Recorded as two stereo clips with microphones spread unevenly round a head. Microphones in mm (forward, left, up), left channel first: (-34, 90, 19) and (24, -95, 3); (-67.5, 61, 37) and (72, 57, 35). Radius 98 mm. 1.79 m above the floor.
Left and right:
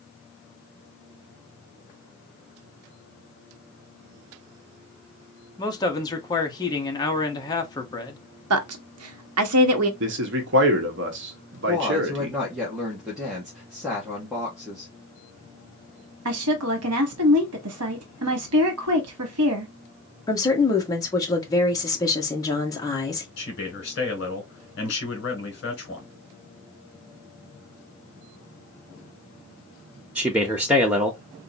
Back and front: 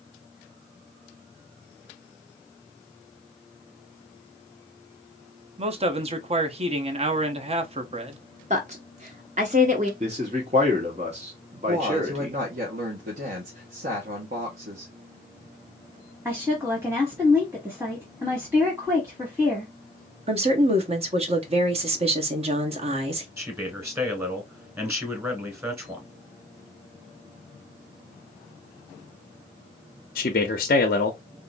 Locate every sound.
5.6 s a man speaking: 40° left, 0.9 m
8.5 s a woman speaking: 60° right, 0.9 m
10.0 s a man speaking: 55° right, 0.9 m
11.7 s a woman speaking: 15° left, 1.2 m
16.2 s a woman speaking: 80° right, 1.1 m
20.3 s a woman speaking: 40° left, 1.1 m
23.4 s a man speaking: 70° left, 2.5 m
30.1 s a man speaking: 160° right, 0.6 m